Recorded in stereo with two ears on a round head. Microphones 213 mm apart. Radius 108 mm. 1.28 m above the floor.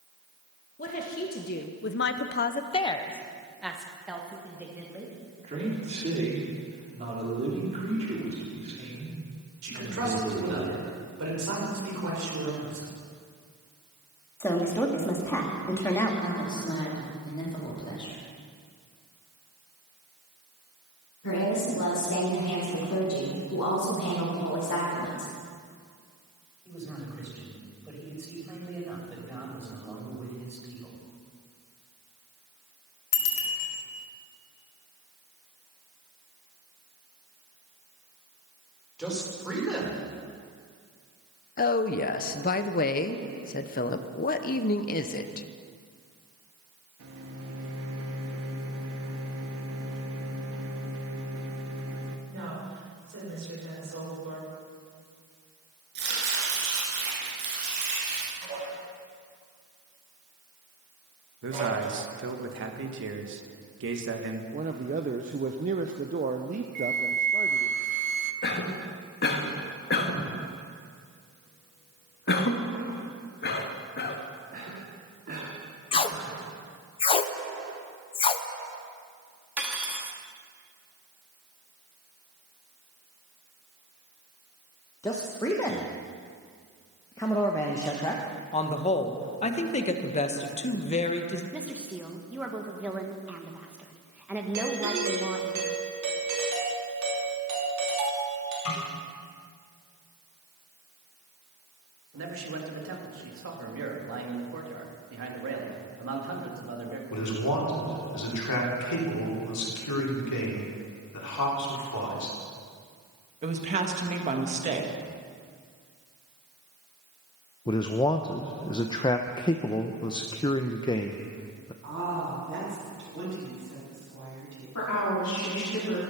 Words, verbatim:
What has she to do with my papa's affairs? Asked Elfie indignantly. Strange to say, not a living creature was to be seen. She could trust it well, but in silence be quite sure of herself. So Miss Dorcas must pack and turn out Uncle smile in ineffable pleasure. Her innocent love stained the hands of the clergy, who also handled the holy sacraments. He was not a Christian, but he could see plainly enough that God was no longer with his people. Just free them. Oh, yes. By the way, said Philip, what evening is it? No, said Mister Dennis Oldworth. Those eyes, filled with happy tears, gazed at him. One of the others, who was nearest the door, leaped up and started. Just free them. Commodore Van Sheltra. On the whole, I think they get the best of two very dis- Mister Steele, you are both a villain and a bastard, and have no right to want you. Whenever she went to the temple, she saw her mirror lying in the courtyard, behind the railing, among hundreds of other mirrors. What is wanted is a trap capable of securing the game that hops or flies. It was passed to me by mistake. What is wanted is a trap capable of securing the game. Ah, that's the twenty, said the squire. For hours she shivered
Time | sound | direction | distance
0.8 | a woman speaking | 35° left (ahead or behind) | 1.8 m
5.4 | a man speaking | 30° right (ahead or behind) | 3 m
9.6 | a man speaking | 60° right (ahead or behind) | 5 m
14.4 | a woman speaking | 10° left (ahead or behind) | 1.9 m
16.2 | a woman speaking | 20° left (ahead or behind) | 3 m
21.2 | a woman speaking | 65° left (ahead or behind) | 4 m
26.6 | a man speaking | 10° right (ahead or behind) | 7 m
33.1 | a bicycle bell | 70° left (ahead or behind) | 2.5 m
39.0 | a man speaking | 5° right (ahead or behind) | 4.5 m
41.6 | a woman speaking | 35° left (ahead or behind) | 0.7 m
47.0 | a microwave | 65° right (ahead or behind) | 1.4 m
52.3 | a woman speaking | 55° right (ahead or behind) | 5.5 m
56.0 | chopping | 45° right (ahead or behind) | 5.5 m
58.4 | dishes clattering | 30° right (ahead or behind) | 4.5 m
61.4 | a man speaking | 55° right (ahead or behind) | 1.6 m
64.5 | a man speaking | 30° right (ahead or behind) | 0.5 m
66.8 | a flute | 30° right (ahead or behind) | 0.6 m
68.4 | a cough | 45° left (ahead or behind) | 1.6 m
74.5 | a cough | 45° right (ahead or behind) | 3 m
75.9 | tape being pulled | 25° left (ahead or behind) | 0.6 m
79.6 | cutlery clinking | 5° right (ahead or behind) | 1.1 m
85.0 | a man speaking | 15° left (ahead or behind) | 1.0 m
88.5 | a man speaking | 30° left (ahead or behind) | 1.1 m
91.5 | a woman speaking | 5° right (ahead or behind) | 1.4 m
94.5 | a doorbell | 80° right | 3 m
98.7 | a snare drum | 65° left (ahead or behind) | 5.5 m
102.1 | a man speaking | 65° right (ahead or behind) | 2.5 m
107.1 | a man speaking | 85° left | 3 m
113.4 | a woman speaking | 30° right (ahead or behind) | 1.6 m
117.7 | a man speaking | 20° left (ahead or behind) | 0.6 m
121.8 | a woman speaking | 65° right (ahead or behind) | 6.5 m
124.8 | a woman speaking | 70° left (ahead or behind) | 4 m